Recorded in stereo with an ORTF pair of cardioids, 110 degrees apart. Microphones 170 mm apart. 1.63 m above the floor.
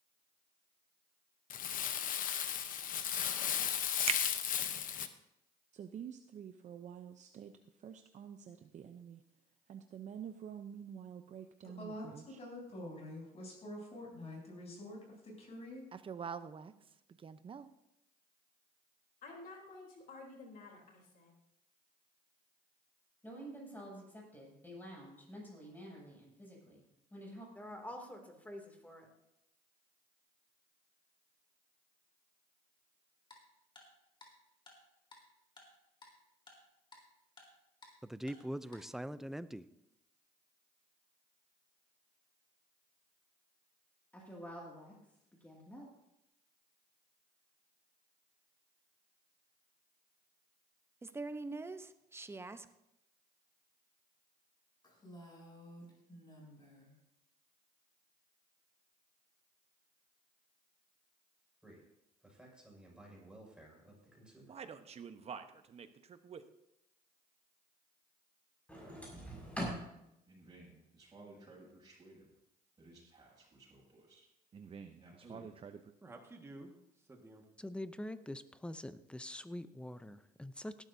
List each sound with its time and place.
1.5 s crumpling: 55° left, 1.0 m
4.1 s a finger snap: 40° right, 0.8 m
5.7 s a woman speaking: 45° right, 0.7 m
11.6 s a woman speaking: 40° left, 8 m
15.9 s a woman speaking: 35° right, 0.8 m
19.2 s a woman speaking: 60° left, 3.5 m
23.2 s a woman speaking: 10° left, 7.5 m
27.6 s a woman speaking: 10° left, 2.5 m
33.3 s ticking: 30° left, 3.5 m
38.0 s a man speaking: straight ahead, 0.5 m
44.1 s a woman speaking: 10° left, 2.5 m
51.0 s a woman speaking: 15° right, 0.9 m
54.8 s a woman speaking: 25° left, 9 m
61.6 s a man speaking: 5° right, 6 m
64.5 s a man speaking: 40° right, 1.0 m
68.7 s a sliding door: 10° left, 6.5 m
70.3 s a man speaking: 25° right, 7.5 m
74.5 s a man speaking: 35° right, 0.7 m
76.0 s a man speaking: 15° right, 1.7 m
77.6 s a woman speaking: 5° left, 0.7 m